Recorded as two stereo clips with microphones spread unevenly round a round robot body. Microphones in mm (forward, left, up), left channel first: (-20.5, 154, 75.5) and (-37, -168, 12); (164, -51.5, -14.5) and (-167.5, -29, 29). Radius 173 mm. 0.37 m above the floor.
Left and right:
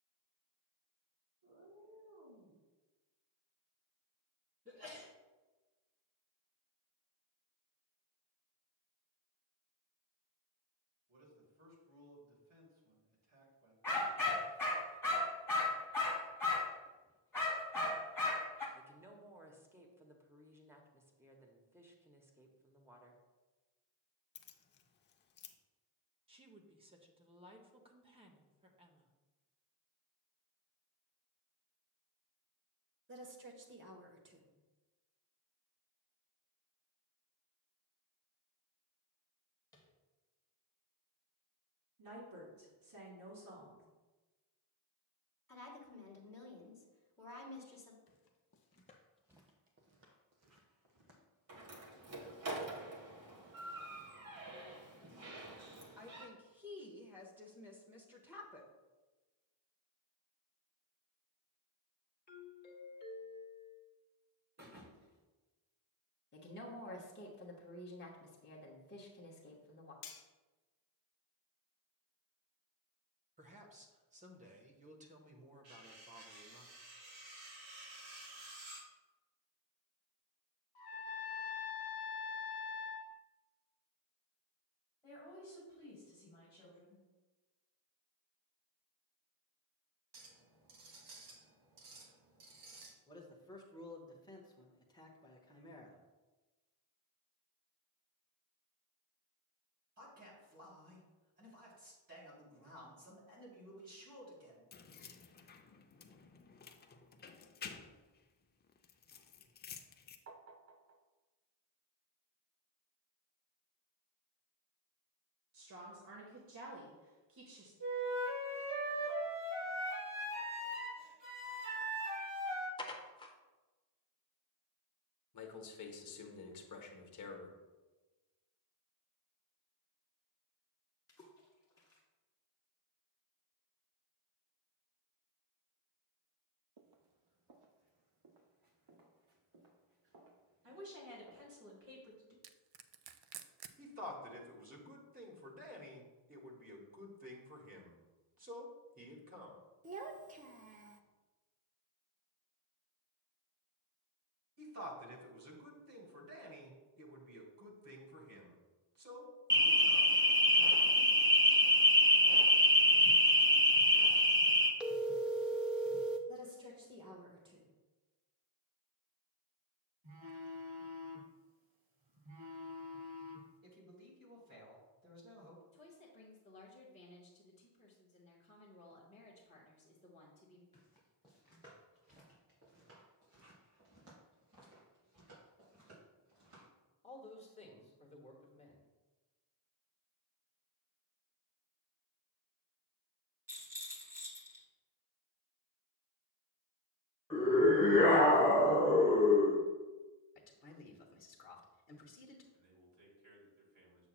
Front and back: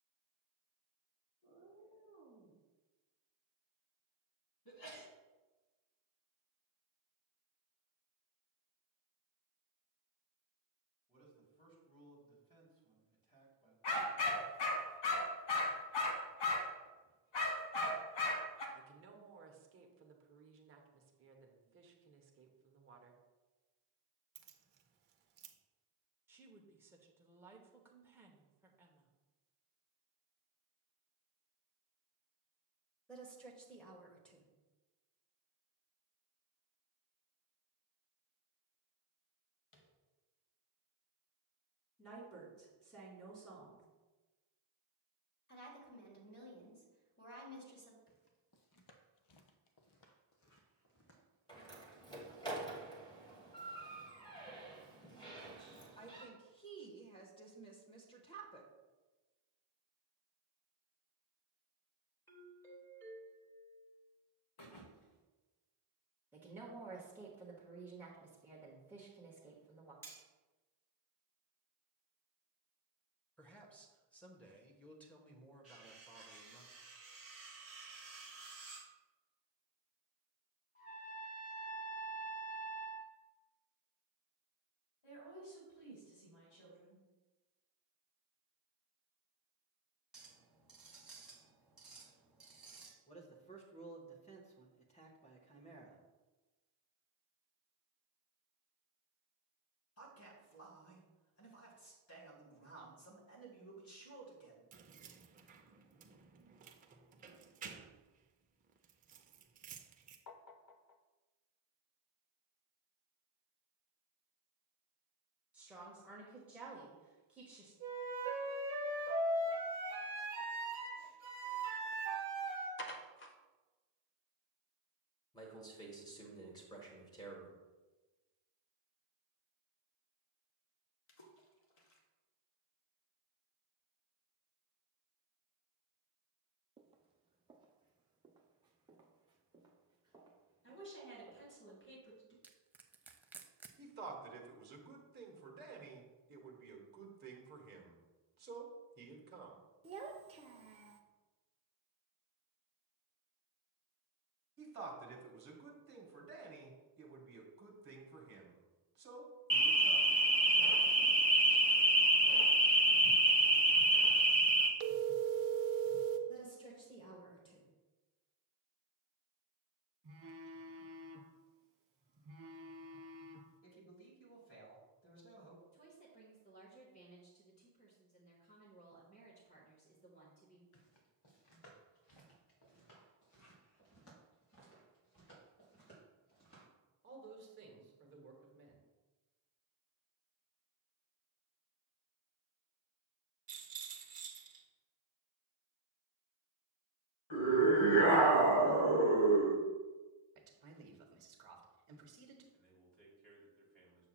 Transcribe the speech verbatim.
What is the first rule of defense when attacked by the They can no more escape from the Parisian atmosphere than fish can escape from the water. She would be such a delightful companion for Emma. Let us stretch the hour or two. Nightbirds sang no song. Had I the command of millions, were I mistress of... I think he has dismissed Mister Tappet. They can no more escape from the Parisian atmosphere than fish can escape from the water. Perhaps someday you'll tell me more about our father and mother. They are always so pleased to see my children. What is the first rule of defense when attacked by a chimera? I can't fly, and if I have to stay on the ground, some enemy will be sure to get me. Strong's arnica jelly keeps you... Michael's face assumed an expression of terror. I wish I had a pencil and paper to do... He thought that if it was a good thing for Danny, it would be a good thing for him. So he had come. Your turn. He thought that if it was a good thing for Danny, it would be a good thing for him. So he had come. Let us stretch the hour or two. There is no hope. Choice that brings the larger advantage to the two persons in their common role of marriage partners is the one to be... All those things are the work of men. I took my leave of Missus Croft and proceeded to...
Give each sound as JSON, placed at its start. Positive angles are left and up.
{"t": 1.4, "sound": "a cat meowing", "azimuth_deg": -65, "distance_m": 3.0}
{"t": 4.7, "sound": "a sneeze", "azimuth_deg": -30, "distance_m": 2.5}
{"t": 11.1, "sound": "a man speaking", "azimuth_deg": -75, "distance_m": 2.5}
{"t": 13.8, "sound": "a dog barking", "azimuth_deg": 5, "distance_m": 1.1}
{"t": 18.8, "sound": "a woman speaking", "azimuth_deg": -150, "distance_m": 1.0}
{"t": 24.4, "sound": "keys jangling", "azimuth_deg": 135, "distance_m": 0.5}
{"t": 26.3, "sound": "a woman speaking", "azimuth_deg": -95, "distance_m": 0.8}
{"t": 33.1, "sound": "a woman speaking", "azimuth_deg": -85, "distance_m": 1.2}
{"t": 39.7, "sound": "tapping", "azimuth_deg": 0, "distance_m": 1.1}
{"t": 42.0, "sound": "a woman speaking", "azimuth_deg": -90, "distance_m": 3.5}
{"t": 45.5, "sound": "a woman speaking", "azimuth_deg": -5, "distance_m": 1.6}
{"t": 48.1, "sound": "footsteps", "azimuth_deg": 65, "distance_m": 0.9}
{"t": 51.5, "sound": "a door slam", "azimuth_deg": -75, "distance_m": 1.4}
{"t": 56.0, "sound": "a woman speaking", "azimuth_deg": -40, "distance_m": 1.1}
{"t": 62.3, "sound": "a doorbell", "azimuth_deg": 45, "distance_m": 1.3}
{"t": 64.6, "sound": "a thud", "azimuth_deg": -30, "distance_m": 2.0}
{"t": 66.3, "sound": "a woman speaking", "azimuth_deg": 80, "distance_m": 1.0}
{"t": 70.0, "sound": "cutlery clinking", "azimuth_deg": 70, "distance_m": 0.9}
{"t": 73.4, "sound": "a man speaking", "azimuth_deg": -75, "distance_m": 1.0}
{"t": 75.6, "sound": "cutlery clinking", "azimuth_deg": -95, "distance_m": 3.0}
{"t": 80.8, "sound": "a trumpet", "azimuth_deg": 60, "distance_m": 0.8}
{"t": 85.0, "sound": "a woman speaking", "azimuth_deg": 0, "distance_m": 2.5}
{"t": 90.1, "sound": "a clink", "azimuth_deg": -95, "distance_m": 1.6}
{"t": 93.1, "sound": "a man speaking", "azimuth_deg": 0, "distance_m": 1.0}
{"t": 100.0, "sound": "a man speaking", "azimuth_deg": -40, "distance_m": 2.5}
{"t": 104.7, "sound": "keys jangling", "azimuth_deg": 130, "distance_m": 0.5}
{"t": 110.3, "sound": "tapping", "azimuth_deg": -40, "distance_m": 0.5}
{"t": 115.5, "sound": "a woman speaking", "azimuth_deg": -90, "distance_m": 1.2}
{"t": 117.8, "sound": "a flute", "azimuth_deg": -125, "distance_m": 2.5}
{"t": 122.8, "sound": "dishes clattering", "azimuth_deg": 5, "distance_m": 0.6}
{"t": 125.3, "sound": "a man speaking", "azimuth_deg": 65, "distance_m": 1.1}
{"t": 131.1, "sound": "a splash", "azimuth_deg": 5, "distance_m": 1.2}
{"t": 136.8, "sound": "footsteps", "azimuth_deg": -115, "distance_m": 0.7}
{"t": 140.6, "sound": "a woman speaking", "azimuth_deg": -55, "distance_m": 2.5}
{"t": 142.4, "sound": "crushing", "azimuth_deg": -95, "distance_m": 0.5}
{"t": 143.8, "sound": "a man speaking", "azimuth_deg": -125, "distance_m": 1.5}
{"t": 149.8, "sound": "a child speaking", "azimuth_deg": -110, "distance_m": 0.8}
{"t": 154.6, "sound": "a man speaking", "azimuth_deg": -120, "distance_m": 2.0}
{"t": 159.5, "sound": "an alarm", "azimuth_deg": -70, "distance_m": 0.8}
{"t": 164.8, "sound": "a phone ringing", "azimuth_deg": -160, "distance_m": 0.6}
{"t": 166.3, "sound": "a woman speaking", "azimuth_deg": -55, "distance_m": 1.1}
{"t": 170.0, "sound": "a phone buzzing", "azimuth_deg": -130, "distance_m": 1.9}
{"t": 173.6, "sound": "a man speaking", "azimuth_deg": -45, "distance_m": 2.5}
{"t": 175.7, "sound": "a woman speaking", "azimuth_deg": 15, "distance_m": 1.1}
{"t": 180.7, "sound": "footsteps", "azimuth_deg": 10, "distance_m": 2.5}
{"t": 187.0, "sound": "a man speaking", "azimuth_deg": 155, "distance_m": 1.3}
{"t": 193.5, "sound": "a rattle", "azimuth_deg": -135, "distance_m": 1.3}
{"t": 197.3, "sound": "a scream", "azimuth_deg": 0, "distance_m": 3.0}
{"t": 200.3, "sound": "a man speaking", "azimuth_deg": 140, "distance_m": 1.0}
{"t": 202.5, "sound": "a man speaking", "azimuth_deg": -85, "distance_m": 2.5}